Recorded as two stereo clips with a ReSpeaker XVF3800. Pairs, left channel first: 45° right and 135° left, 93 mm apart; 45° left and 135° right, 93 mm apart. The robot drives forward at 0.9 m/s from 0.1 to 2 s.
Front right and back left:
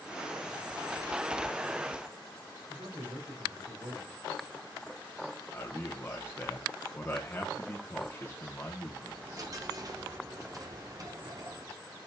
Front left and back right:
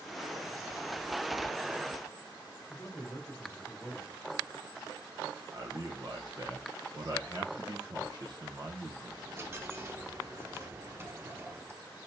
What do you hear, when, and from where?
2.7 s a man speaking: 120° left, 3.5 m
5.5 s a man speaking: 105° right, 1.1 m
9.1 s a dropped coin: 170° left, 1.2 m